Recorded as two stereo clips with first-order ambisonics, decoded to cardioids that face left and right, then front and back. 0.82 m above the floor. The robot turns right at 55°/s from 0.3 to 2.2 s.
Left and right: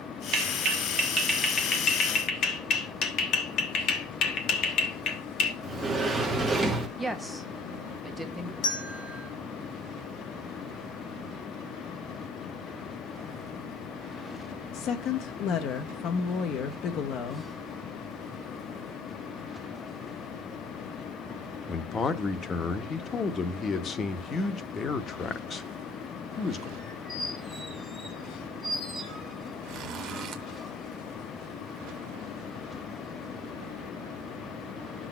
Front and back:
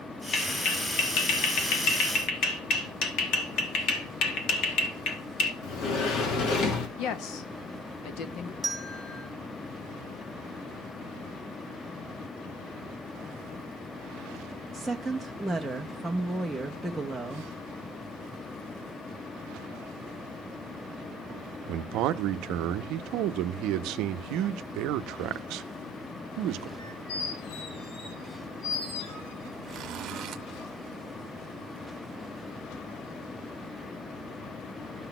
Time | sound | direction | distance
0.3 | a clap | 60° right | 1.1 m
5.6 | a sliding door | 10° right | 1.0 m
7.0 | a woman speaking | straight ahead | 0.9 m
8.6 | a bell | 85° left | 3 m
14.7 | a woman speaking | 90° left | 0.6 m
21.7 | a man speaking | 150° left | 0.6 m
26.8 | a squeak | 5° left | 1.4 m
29.7 | a zipper | 135° right | 0.7 m